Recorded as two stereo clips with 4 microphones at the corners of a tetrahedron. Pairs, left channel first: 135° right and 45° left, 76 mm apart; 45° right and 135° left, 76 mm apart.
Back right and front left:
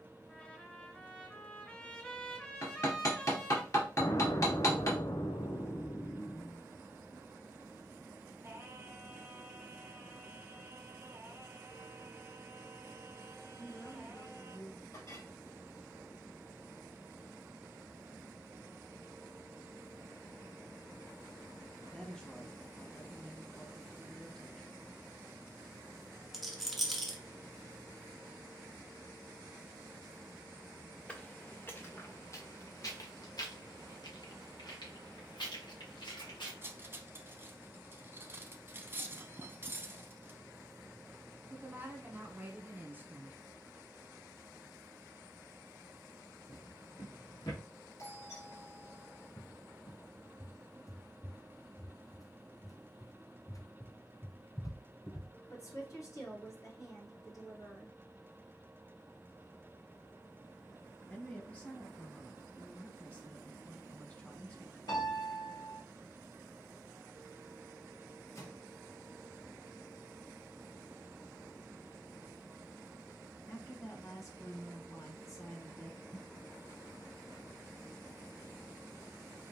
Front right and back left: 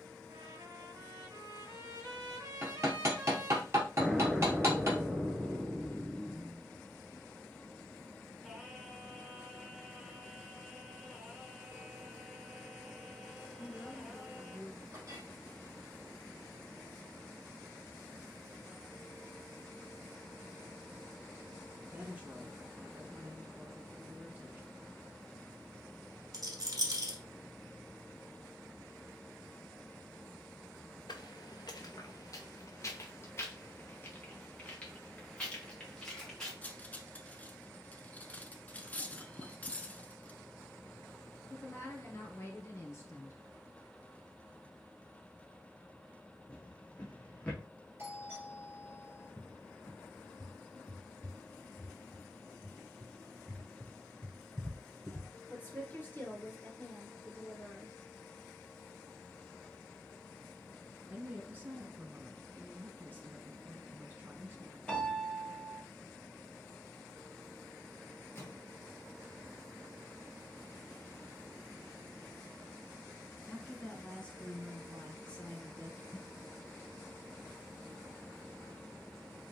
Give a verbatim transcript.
Swift or steel with the hand, the deliverer. I knew it was set up for her. I was trying to. After that last glimmer of light, decided that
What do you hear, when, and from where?
0.3 s a trumpet: 155° left, 1.5 m
2.6 s hammering: 175° right, 1.8 m
4.0 s an explosion: 135° right, 0.8 m
8.4 s singing: 45° left, 1.3 m
13.6 s a woman speaking: 120° right, 2 m
14.9 s a clink: 175° right, 2.5 m
21.9 s a woman speaking: 155° left, 1.1 m
26.3 s a rattle: 135° left, 1.3 m
31.1 s footsteps: 60° right, 1.5 m; by 36.5 s 130° right, 3 m
36.6 s cutlery clinking: 10° left, 0.7 m
41.5 s a woman speaking: 10° right, 1.6 m
46.5 s a drawer: 120° right, 1.8 m
48.0 s a doorbell: 175° right, 4 m
49.4 s a cupboard door: 115° right, 0.9 m
55.5 s a woman speaking: 105° right, 2.5 m
61.1 s a woman speaking: 170° left, 1.2 m
64.9 s a piano: 125° right, 3.5 m
68.3 s a microwave: 100° right, 2 m
73.5 s a woman speaking: 115° right, 2 m
76.1 s a snare drum: 125° right, 1.7 m